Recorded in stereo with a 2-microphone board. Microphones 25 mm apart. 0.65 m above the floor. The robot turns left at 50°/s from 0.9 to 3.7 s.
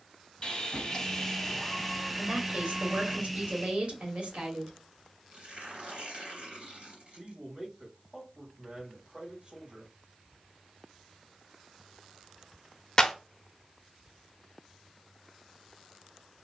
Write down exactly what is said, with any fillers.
In that case, the work must be delayed and misguided. We will make the Clockwork Man the private soldier.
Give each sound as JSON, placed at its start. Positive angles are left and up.
{"t": 0.4, "sound": "sawing", "azimuth_deg": 55, "distance_m": 0.6}
{"t": 2.2, "sound": "a woman speaking", "azimuth_deg": -45, "distance_m": 1.3}
{"t": 5.3, "sound": "tearing paper", "side_deg": -60, "distance_m": 2.5}
{"t": 7.2, "sound": "a man speaking", "side_deg": -50, "distance_m": 2.0}
{"t": 13.0, "sound": "a clap", "side_deg": 30, "distance_m": 0.6}